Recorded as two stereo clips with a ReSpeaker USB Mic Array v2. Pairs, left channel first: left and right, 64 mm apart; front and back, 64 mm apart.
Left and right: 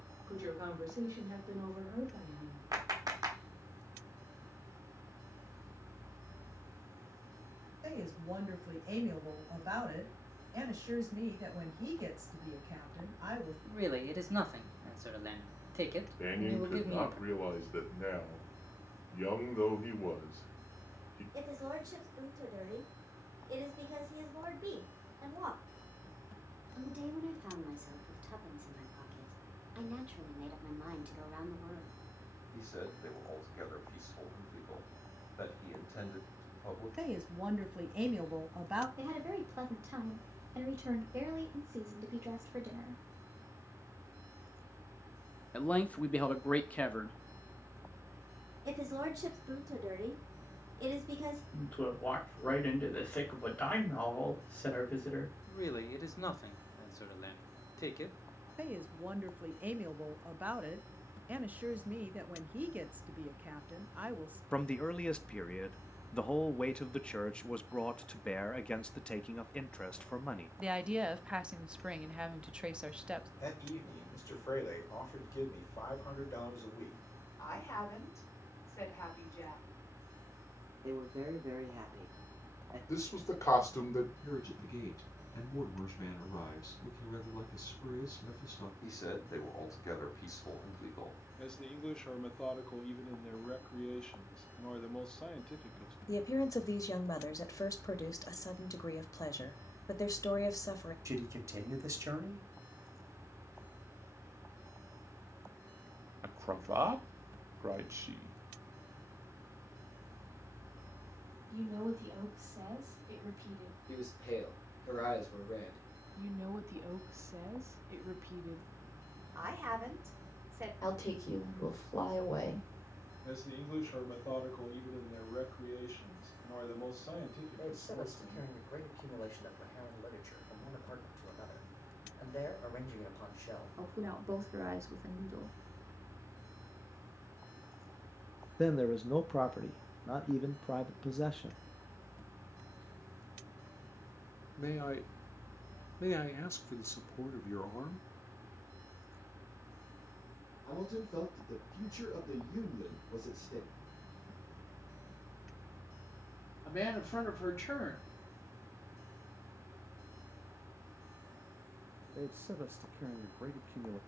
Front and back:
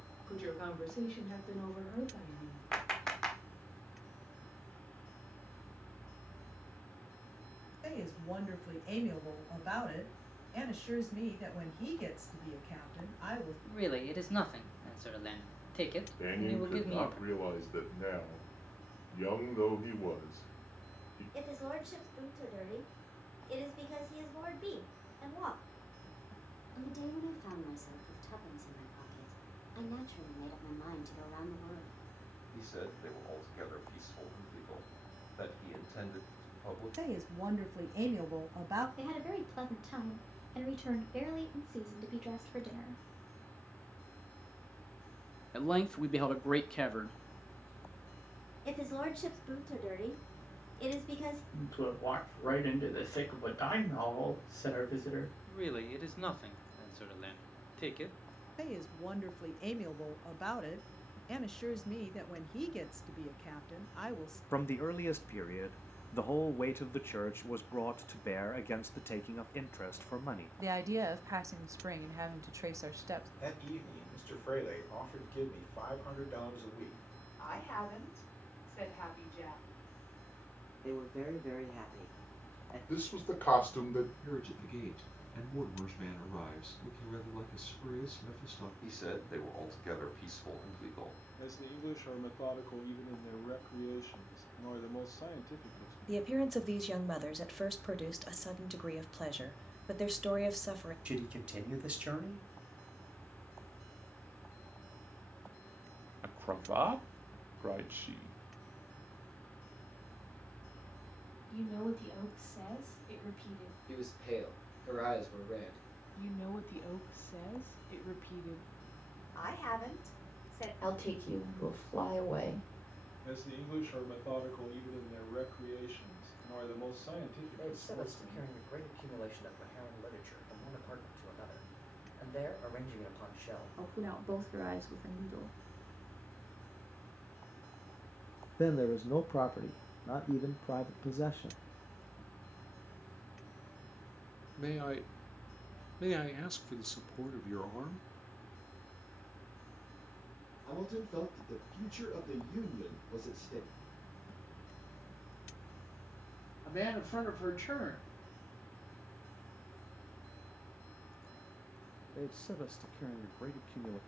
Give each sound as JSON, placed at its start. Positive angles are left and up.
{"t": 0.3, "sound": "a woman speaking", "azimuth_deg": -85, "distance_m": 4.0}
{"t": 2.7, "sound": "a clap", "azimuth_deg": -80, "distance_m": 1.5}
{"t": 7.8, "sound": "a woman speaking", "azimuth_deg": -100, "distance_m": 3.5}
{"t": 13.7, "sound": "a man speaking", "azimuth_deg": -65, "distance_m": 1.6}
{"t": 16.2, "sound": "a man speaking", "azimuth_deg": 35, "distance_m": 2.5}
{"t": 21.3, "sound": "a woman speaking", "azimuth_deg": -95, "distance_m": 2.5}
{"t": 26.8, "sound": "a woman speaking", "azimuth_deg": -25, "distance_m": 2.0}
{"t": 32.5, "sound": "a man speaking", "azimuth_deg": 40, "distance_m": 4.0}
{"t": 37.0, "sound": "a woman speaking", "azimuth_deg": -150, "distance_m": 0.9}
{"t": 39.0, "sound": "a woman speaking", "azimuth_deg": -100, "distance_m": 1.2}
{"t": 45.5, "sound": "a man speaking", "azimuth_deg": 60, "distance_m": 0.6}
{"t": 48.6, "sound": "a woman speaking", "azimuth_deg": -75, "distance_m": 2.0}
{"t": 51.5, "sound": "a man speaking", "azimuth_deg": 35, "distance_m": 3.0}
{"t": 55.5, "sound": "a man speaking", "azimuth_deg": 70, "distance_m": 1.0}
{"t": 58.6, "sound": "a woman speaking", "azimuth_deg": -75, "distance_m": 0.6}
{"t": 64.5, "sound": "a man speaking", "azimuth_deg": 25, "distance_m": 0.6}
{"t": 70.6, "sound": "a woman speaking", "azimuth_deg": -160, "distance_m": 0.7}
{"t": 73.4, "sound": "a man speaking", "azimuth_deg": 60, "distance_m": 4.0}
{"t": 77.4, "sound": "a woman speaking", "azimuth_deg": 55, "distance_m": 5.0}
{"t": 80.8, "sound": "a man speaking", "azimuth_deg": -90, "distance_m": 1.4}
{"t": 82.9, "sound": "a man speaking", "azimuth_deg": 60, "distance_m": 2.5}
{"t": 84.2, "sound": "a man speaking", "azimuth_deg": 75, "distance_m": 4.5}
{"t": 88.8, "sound": "a man speaking", "azimuth_deg": 75, "distance_m": 2.5}
{"t": 91.4, "sound": "a man speaking", "azimuth_deg": 10, "distance_m": 1.5}
{"t": 96.1, "sound": "a woman speaking", "azimuth_deg": 90, "distance_m": 1.1}
{"t": 101.0, "sound": "a man speaking", "azimuth_deg": -110, "distance_m": 1.6}
{"t": 106.2, "sound": "a man speaking", "azimuth_deg": -125, "distance_m": 1.0}
{"t": 111.5, "sound": "a woman speaking", "azimuth_deg": -75, "distance_m": 4.0}
{"t": 113.9, "sound": "a man speaking", "azimuth_deg": 80, "distance_m": 4.5}
{"t": 116.2, "sound": "a woman speaking", "azimuth_deg": -50, "distance_m": 1.0}
{"t": 119.3, "sound": "a woman speaking", "azimuth_deg": -45, "distance_m": 2.5}
{"t": 120.8, "sound": "a woman speaking", "azimuth_deg": 60, "distance_m": 2.5}
{"t": 123.2, "sound": "a man speaking", "azimuth_deg": 55, "distance_m": 4.5}
{"t": 127.6, "sound": "a man speaking", "azimuth_deg": 60, "distance_m": 4.0}
{"t": 133.8, "sound": "a woman speaking", "azimuth_deg": -125, "distance_m": 1.5}
{"t": 138.6, "sound": "a man speaking", "azimuth_deg": 10, "distance_m": 0.6}
{"t": 144.6, "sound": "a man speaking", "azimuth_deg": 80, "distance_m": 0.7}
{"t": 150.7, "sound": "a man speaking", "azimuth_deg": 80, "distance_m": 3.0}
{"t": 156.7, "sound": "a woman speaking", "azimuth_deg": 45, "distance_m": 1.8}
{"t": 162.2, "sound": "a man speaking", "azimuth_deg": -65, "distance_m": 0.5}